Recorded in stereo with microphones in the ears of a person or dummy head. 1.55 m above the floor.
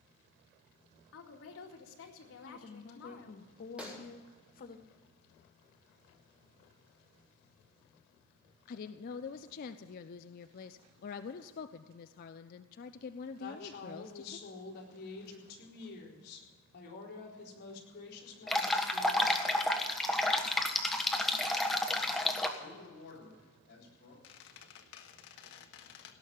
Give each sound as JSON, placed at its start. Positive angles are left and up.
{"t": 1.1, "sound": "a woman speaking", "side_deg": 75, "distance_m": 2.0}
{"t": 2.4, "sound": "a woman speaking", "side_deg": 50, "distance_m": 1.0}
{"t": 3.8, "sound": "a gunshot", "side_deg": -5, "distance_m": 4.0}
{"t": 8.7, "sound": "a woman speaking", "side_deg": 50, "distance_m": 0.6}
{"t": 13.4, "sound": "a woman speaking", "side_deg": 60, "distance_m": 3.5}
{"t": 18.5, "sound": "dripping", "side_deg": 0, "distance_m": 1.3}
{"t": 22.6, "sound": "a man speaking", "side_deg": 60, "distance_m": 6.5}
{"t": 24.2, "sound": "a squeak", "side_deg": 60, "distance_m": 1.2}